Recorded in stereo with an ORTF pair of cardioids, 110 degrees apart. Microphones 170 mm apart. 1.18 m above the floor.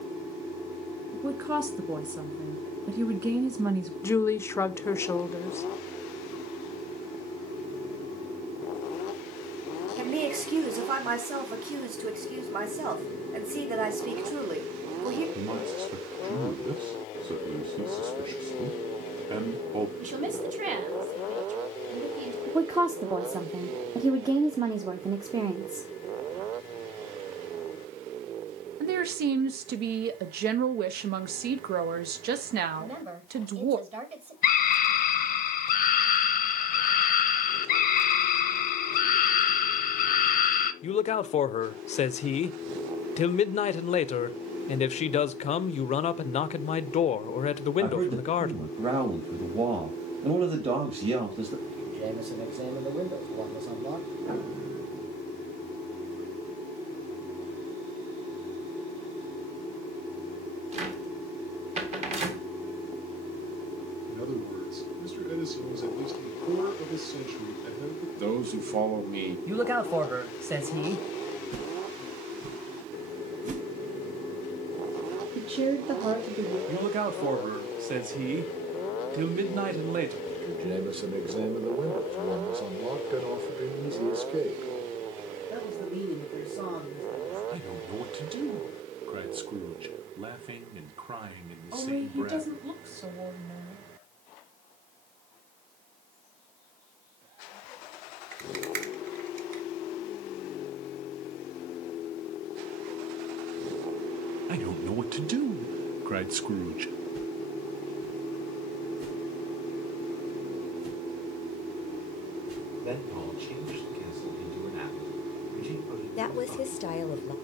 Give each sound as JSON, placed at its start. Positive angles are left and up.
{"t": 1.1, "sound": "a woman speaking", "azimuth_deg": -20, "distance_m": 1.7}
{"t": 4.0, "sound": "a woman speaking", "azimuth_deg": 15, "distance_m": 0.6}
{"t": 10.0, "sound": "a woman speaking", "azimuth_deg": -60, "distance_m": 2.5}
{"t": 15.3, "sound": "a man speaking", "azimuth_deg": -30, "distance_m": 0.8}
{"t": 20.0, "sound": "a woman speaking", "azimuth_deg": -45, "distance_m": 1.4}
{"t": 22.5, "sound": "a woman speaking", "azimuth_deg": -25, "distance_m": 0.7}
{"t": 28.8, "sound": "a woman speaking", "azimuth_deg": -70, "distance_m": 0.8}
{"t": 32.8, "sound": "a woman speaking", "azimuth_deg": -35, "distance_m": 1.9}
{"t": 34.4, "sound": "a scream", "azimuth_deg": 60, "distance_m": 0.7}
{"t": 40.8, "sound": "a man speaking", "azimuth_deg": 40, "distance_m": 0.6}
{"t": 47.8, "sound": "a man speaking", "azimuth_deg": -35, "distance_m": 1.9}
{"t": 51.6, "sound": "a man speaking", "azimuth_deg": -70, "distance_m": 3.0}
{"t": 54.2, "sound": "a piano", "azimuth_deg": -70, "distance_m": 2.5}
{"t": 60.7, "sound": "a cupboard door", "azimuth_deg": -40, "distance_m": 1.4}
{"t": 64.1, "sound": "a man speaking", "azimuth_deg": -70, "distance_m": 3.0}
{"t": 68.2, "sound": "a man speaking", "azimuth_deg": -65, "distance_m": 1.2}
{"t": 69.5, "sound": "a man speaking", "azimuth_deg": -15, "distance_m": 1.1}
{"t": 71.5, "sound": "a whoosh", "azimuth_deg": -50, "distance_m": 0.7}
{"t": 75.3, "sound": "a woman speaking", "azimuth_deg": -35, "distance_m": 1.0}
{"t": 76.7, "sound": "a man speaking", "azimuth_deg": -55, "distance_m": 1.0}
{"t": 80.3, "sound": "a man speaking", "azimuth_deg": -35, "distance_m": 1.3}
{"t": 85.5, "sound": "a man speaking", "azimuth_deg": -65, "distance_m": 1.9}
{"t": 87.5, "sound": "a man speaking", "azimuth_deg": -35, "distance_m": 1.0}
{"t": 91.7, "sound": "a woman speaking", "azimuth_deg": -40, "distance_m": 2.5}
{"t": 98.3, "sound": "a rattle", "azimuth_deg": -55, "distance_m": 0.9}
{"t": 104.5, "sound": "a man speaking", "azimuth_deg": -55, "distance_m": 0.5}
{"t": 107.1, "sound": "a whoosh", "azimuth_deg": -65, "distance_m": 2.5}
{"t": 112.8, "sound": "a man speaking", "azimuth_deg": -70, "distance_m": 4.0}
{"t": 116.2, "sound": "a woman speaking", "azimuth_deg": 45, "distance_m": 0.6}